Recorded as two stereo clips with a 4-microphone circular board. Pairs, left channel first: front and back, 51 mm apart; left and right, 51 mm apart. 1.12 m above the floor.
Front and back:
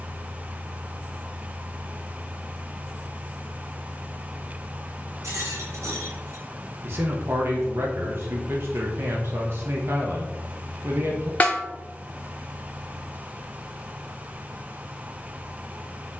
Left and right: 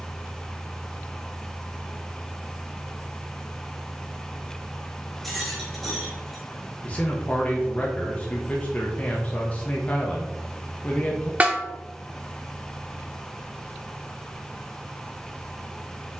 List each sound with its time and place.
5.2 s a rattle: 175° left, 1.4 m
6.8 s a man speaking: 145° left, 0.7 m
11.4 s a snare drum: 50° right, 0.7 m